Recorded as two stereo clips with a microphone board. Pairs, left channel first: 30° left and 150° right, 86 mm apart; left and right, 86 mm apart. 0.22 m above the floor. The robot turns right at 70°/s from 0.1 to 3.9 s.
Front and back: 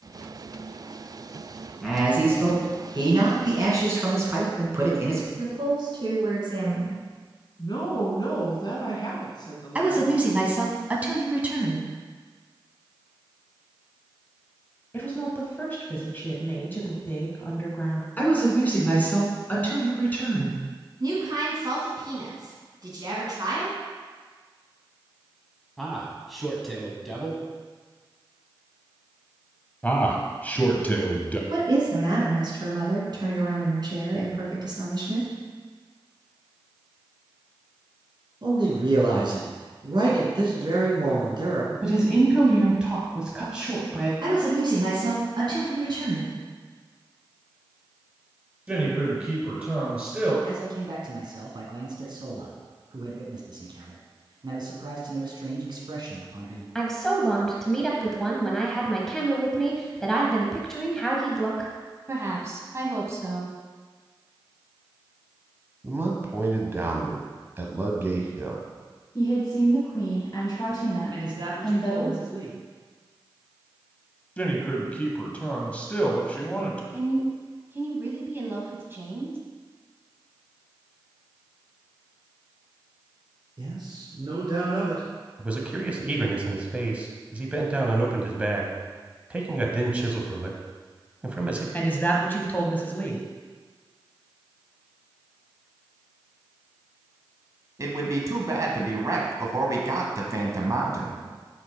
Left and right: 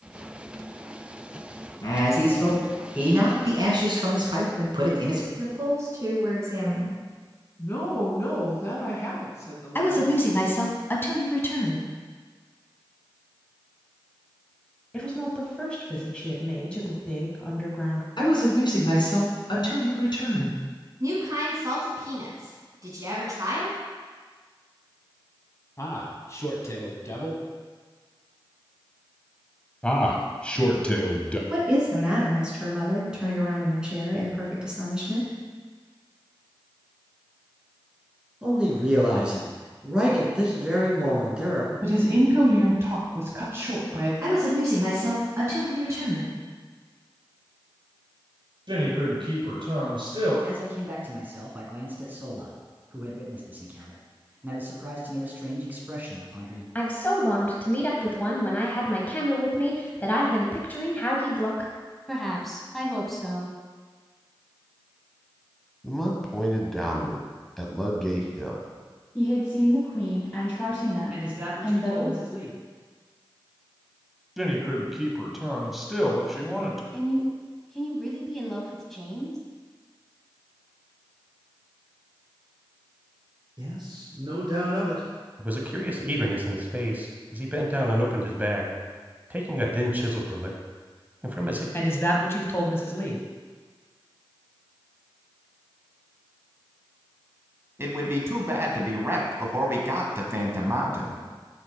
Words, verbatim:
As he spoke, he knocked the ashes from his pipe and put it in his. The coals, too, were examined. "No, no, that I haven't," said the I was lady. amusing myself until you returned. It was not the first visit she had made to the big underground. I was amusing myself until you returned. New kind salted peanuts. Did you ever try 'em? Ah, short-tailed devil. Ah, short-tailed duck. What is the matter? Asked her mother, turning around in her chair in perfect astonishment. Only realizing, right at this very moment, there are. But his incoherent talk was cut short by a. I was amusing myself until you returned. Jenny couldn't keep her tongue still. As I came back to myself, I glanced at Sola, who had witnessed this encounter, and I was surprised to note a strange expression on her. I've so longed to meet up with one when I had my camera with me that I've been picturing how he'd look. Perhaps. I hope so. The monk pointed downward at Ludgate Hill. He had seen the Queen and Troutina. And is that what you call Missus Lee? Jenny couldn't keep her tongue still if she wanted to. Can you, can you really be in love with James? Yes, no doubt of it. There was a curious eagerness in his face as he bent down and opened his bag, taking a thin chisel from it, and from his. And is that what you've told Missus Lee? It would be too bad to be wrecked before we got to Phantom Mountain.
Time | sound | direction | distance
1.8 | a man speaking | 115° left | 2 m
5.4 | a woman speaking | 140° right | 2.5 m
7.6 | a woman speaking | 40° left | 1.9 m
9.8 | a woman speaking | 145° left | 1.4 m
14.9 | a woman speaking | 35° left | 1.1 m
18.2 | a woman speaking | 100° left | 2 m
21.0 | a woman speaking | 130° right | 2.5 m
25.8 | a man speaking | 120° left | 1.5 m
29.8 | a man speaking | 45° left | 0.9 m
31.5 | a woman speaking | 170° right | 2.5 m
38.4 | a man speaking | 170° right | 2.5 m
41.8 | a woman speaking | 80° right | 1.2 m
44.2 | a woman speaking | 145° right | 2.5 m
48.7 | a man speaking | 80° right | 3 m
50.4 | a man speaking | 155° right | 1.7 m
56.8 | a woman speaking | 105° left | 1.0 m
62.1 | a woman speaking | 175° left | 1.3 m
65.8 | a man speaking | 175° left | 1.1 m
69.2 | a woman speaking | 30° left | 1.8 m
71.1 | a man speaking | 165° right | 2.5 m
74.4 | a man speaking | 5° right | 1.0 m
76.9 | a woman speaking | 175° left | 1.4 m
83.6 | a man speaking | 120° right | 2.5 m
85.4 | a man speaking | 110° right | 1.0 m
91.7 | a man speaking | 70° left | 1.0 m
97.8 | a man speaking | 135° right | 1.3 m